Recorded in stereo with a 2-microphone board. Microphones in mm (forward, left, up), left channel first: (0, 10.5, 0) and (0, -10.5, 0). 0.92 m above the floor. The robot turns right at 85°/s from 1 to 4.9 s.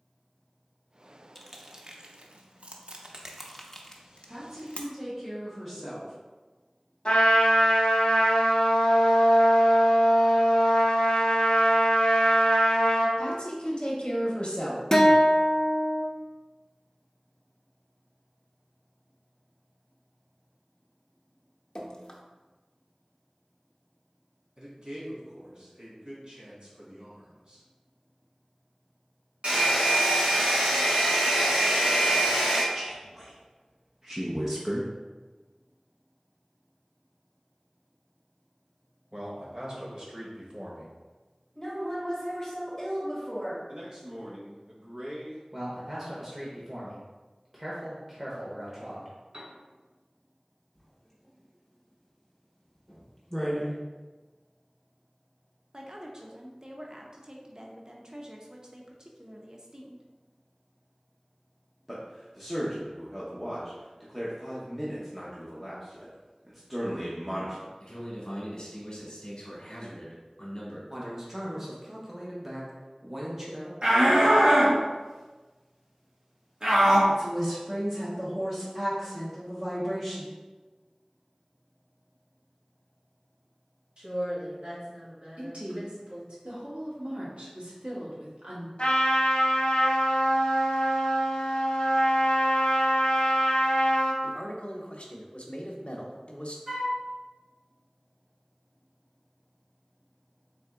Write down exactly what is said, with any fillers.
Patsy can take care of herself. Patsy can take care of herself. And it gave, of course, a good chance for the arms. Gently, she whispered. Well, I passed up the street before me. No one was ever so ill before. The next morning, a gray... Well, I passed up a street before me. Careful, careful where I trod. Writing. Like other children, they were apt to take to bed with them treasures which they particularly esteemed. But the surgeon who held the watch declared five minutes not to have elapsed yet, and sternly admonished them. I can only divine and distinguish that stakes were hazarded, unnumbered. Modern astronomers have calculated that when should I... Ah! Ah! So his springs have the hoarse accent of a vibration. Surely that's not a matter of principle. The whole of March was filled with un... The article in question was made of metal and was...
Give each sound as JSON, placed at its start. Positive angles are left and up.
{"t": 1.4, "sound": "crushing", "side_deg": 5, "distance_m": 0.5}
{"t": 4.3, "sound": "a woman speaking", "azimuth_deg": -70, "distance_m": 1.2}
{"t": 7.0, "sound": "a trumpet", "side_deg": 50, "distance_m": 0.8}
{"t": 13.2, "sound": "a woman speaking", "side_deg": 55, "distance_m": 0.8}
{"t": 14.9, "sound": "a guitar", "side_deg": 25, "distance_m": 0.5}
{"t": 21.8, "sound": "dripping", "side_deg": 35, "distance_m": 0.6}
{"t": 24.6, "sound": "a man speaking", "side_deg": -45, "distance_m": 1.5}
{"t": 29.4, "sound": "a hair dryer", "side_deg": -65, "distance_m": 1.8}
{"t": 32.7, "sound": "a man speaking", "side_deg": -20, "distance_m": 0.6}
{"t": 39.1, "sound": "a man speaking", "side_deg": -40, "distance_m": 1.3}
{"t": 41.5, "sound": "a woman speaking", "side_deg": 10, "distance_m": 1.2}
{"t": 43.7, "sound": "a man speaking", "side_deg": -40, "distance_m": 1.1}
{"t": 45.5, "sound": "a man speaking", "side_deg": -15, "distance_m": 0.9}
{"t": 49.3, "sound": "a piano", "side_deg": -40, "distance_m": 1.3}
{"t": 50.8, "sound": "writing", "side_deg": 10, "distance_m": 1.6}
{"t": 55.7, "sound": "a woman speaking", "side_deg": -30, "distance_m": 0.6}
{"t": 61.9, "sound": "a man speaking", "side_deg": 0, "distance_m": 0.8}
{"t": 67.8, "sound": "a man speaking", "side_deg": 30, "distance_m": 1.1}
{"t": 70.9, "sound": "a man speaking", "side_deg": -15, "distance_m": 0.9}
{"t": 73.8, "sound": "a shout", "side_deg": -45, "distance_m": 1.2}
{"t": 77.1, "sound": "a woman speaking", "side_deg": -25, "distance_m": 1.3}
{"t": 84.0, "sound": "a woman speaking", "side_deg": -50, "distance_m": 1.5}
{"t": 85.4, "sound": "a woman speaking", "side_deg": -70, "distance_m": 1.4}
{"t": 88.8, "sound": "a trumpet", "side_deg": 60, "distance_m": 0.9}
{"t": 94.2, "sound": "a man speaking", "side_deg": 75, "distance_m": 0.7}
{"t": 96.7, "sound": "a flute", "side_deg": -40, "distance_m": 1.6}